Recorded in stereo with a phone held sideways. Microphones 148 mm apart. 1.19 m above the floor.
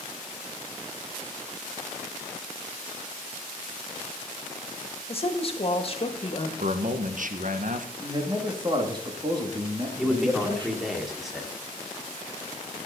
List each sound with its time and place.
5.1 s a man speaking: 40° left (ahead or behind), 1.9 m
6.6 s a man speaking: 60° right (ahead or behind), 1.3 m
8.0 s a man speaking: 30° right (ahead or behind), 2.5 m
10.0 s a man speaking: centre (ahead or behind), 2.5 m